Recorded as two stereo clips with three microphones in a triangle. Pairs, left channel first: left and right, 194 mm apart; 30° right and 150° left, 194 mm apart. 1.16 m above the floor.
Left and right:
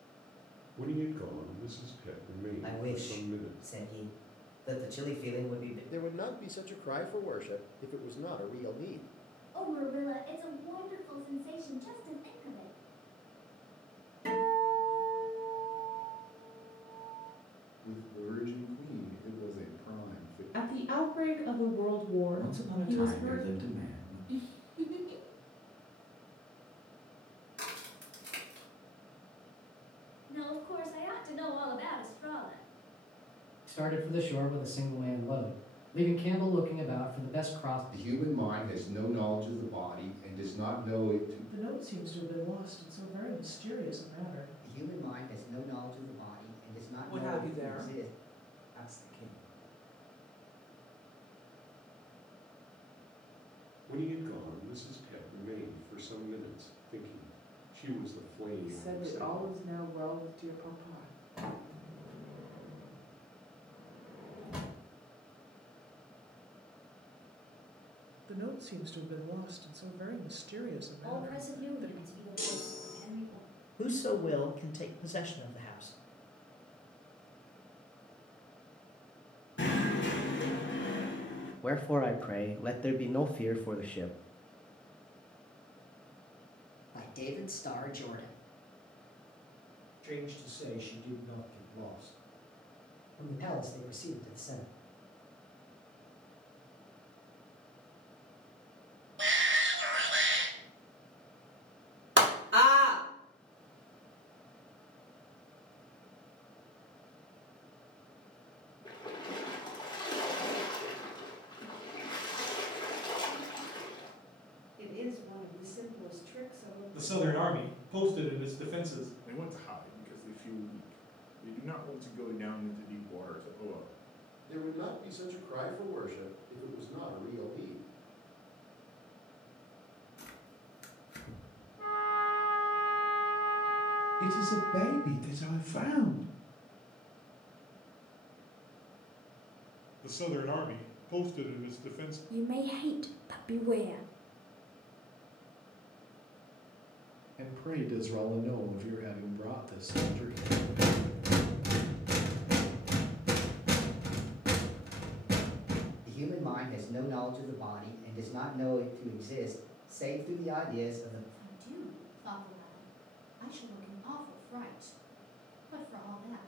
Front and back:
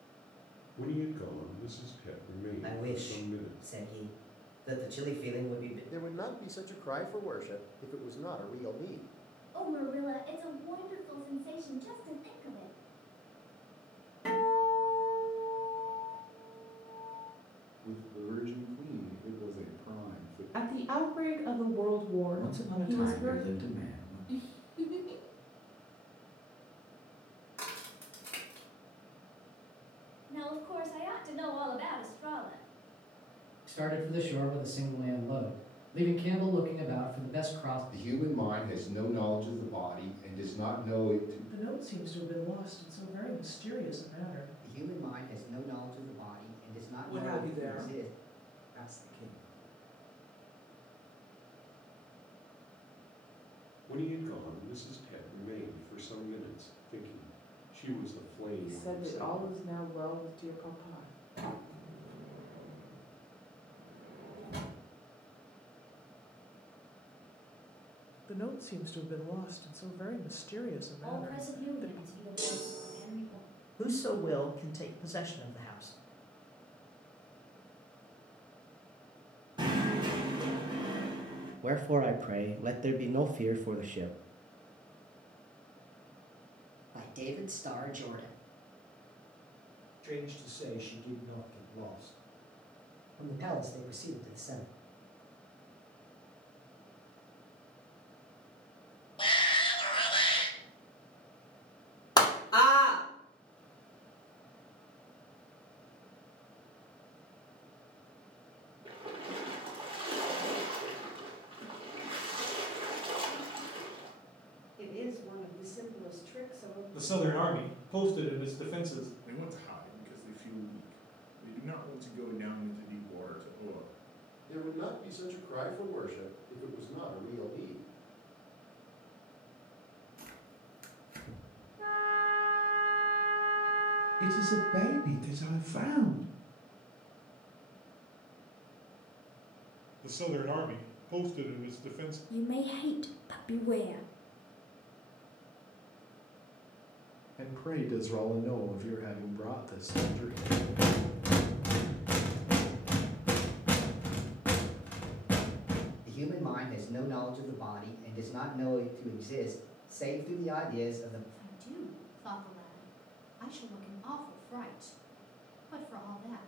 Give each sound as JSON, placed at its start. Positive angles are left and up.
{"t": 0.8, "sound": "a man speaking", "azimuth_deg": -45, "distance_m": 0.7}
{"t": 2.6, "sound": "a man speaking", "azimuth_deg": 160, "distance_m": 1.5}
{"t": 5.9, "sound": "a man speaking", "azimuth_deg": 40, "distance_m": 0.5}
{"t": 9.5, "sound": "a woman speaking", "azimuth_deg": 165, "distance_m": 1.7}
{"t": 14.2, "sound": "a guitar", "azimuth_deg": -125, "distance_m": 1.4}
{"t": 17.8, "sound": "a man speaking", "azimuth_deg": 100, "distance_m": 1.0}
{"t": 20.5, "sound": "a woman speaking", "azimuth_deg": 75, "distance_m": 0.8}
{"t": 22.4, "sound": "a man speaking", "azimuth_deg": -55, "distance_m": 1.6}
{"t": 24.3, "sound": "a giggle", "azimuth_deg": -90, "distance_m": 2.0}
{"t": 27.6, "sound": "a crack", "azimuth_deg": -110, "distance_m": 1.6}
{"t": 30.3, "sound": "a woman speaking", "azimuth_deg": 95, "distance_m": 1.3}
{"t": 33.7, "sound": "a man speaking", "azimuth_deg": 145, "distance_m": 1.5}
{"t": 37.9, "sound": "a man speaking", "azimuth_deg": -75, "distance_m": 1.6}
{"t": 41.5, "sound": "a woman speaking", "azimuth_deg": -50, "distance_m": 1.2}
{"t": 44.6, "sound": "a man speaking", "azimuth_deg": 105, "distance_m": 1.3}
{"t": 47.1, "sound": "a woman speaking", "azimuth_deg": 150, "distance_m": 1.1}
{"t": 53.9, "sound": "a man speaking", "azimuth_deg": -80, "distance_m": 1.3}
{"t": 58.6, "sound": "a woman speaking", "azimuth_deg": -90, "distance_m": 1.1}
{"t": 61.4, "sound": "a sliding door", "azimuth_deg": 180, "distance_m": 1.3}
{"t": 68.3, "sound": "a woman speaking", "azimuth_deg": -110, "distance_m": 0.6}
{"t": 71.0, "sound": "a woman speaking", "azimuth_deg": -125, "distance_m": 1.7}
{"t": 72.4, "sound": "a chime", "azimuth_deg": 90, "distance_m": 0.9}
{"t": 73.8, "sound": "a man speaking", "azimuth_deg": 40, "distance_m": 0.6}
{"t": 79.6, "sound": "knocking", "azimuth_deg": 85, "distance_m": 0.6}
{"t": 81.6, "sound": "a man speaking", "azimuth_deg": 170, "distance_m": 0.5}
{"t": 86.9, "sound": "a man speaking", "azimuth_deg": 115, "distance_m": 0.9}
{"t": 90.0, "sound": "a man speaking", "azimuth_deg": -65, "distance_m": 1.9}
{"t": 93.2, "sound": "a man speaking", "azimuth_deg": 130, "distance_m": 1.4}
{"t": 99.2, "sound": "a shout", "azimuth_deg": -95, "distance_m": 0.7}
{"t": 102.2, "sound": "a scream", "azimuth_deg": -100, "distance_m": 1.9}
{"t": 108.8, "sound": "a splash", "azimuth_deg": 130, "distance_m": 0.8}
{"t": 114.8, "sound": "a woman speaking", "azimuth_deg": -125, "distance_m": 1.4}
{"t": 116.9, "sound": "a man speaking", "azimuth_deg": -100, "distance_m": 1.0}
{"t": 119.2, "sound": "a man speaking", "azimuth_deg": 170, "distance_m": 1.0}
{"t": 124.5, "sound": "a man speaking", "azimuth_deg": -80, "distance_m": 1.7}
{"t": 130.2, "sound": "tearing paper", "azimuth_deg": 115, "distance_m": 0.7}
{"t": 131.8, "sound": "a trumpet", "azimuth_deg": 175, "distance_m": 1.6}
{"t": 134.2, "sound": "a man speaking", "azimuth_deg": 125, "distance_m": 0.7}
{"t": 140.0, "sound": "a man speaking", "azimuth_deg": 120, "distance_m": 0.7}
{"t": 142.3, "sound": "a woman speaking", "azimuth_deg": -55, "distance_m": 0.6}
{"t": 147.4, "sound": "a man speaking", "azimuth_deg": -100, "distance_m": 0.8}
{"t": 149.9, "sound": "a rattle", "azimuth_deg": -110, "distance_m": 0.8}
{"t": 156.1, "sound": "a man speaking", "azimuth_deg": -115, "distance_m": 1.9}
{"t": 161.3, "sound": "a woman speaking", "azimuth_deg": -115, "distance_m": 1.9}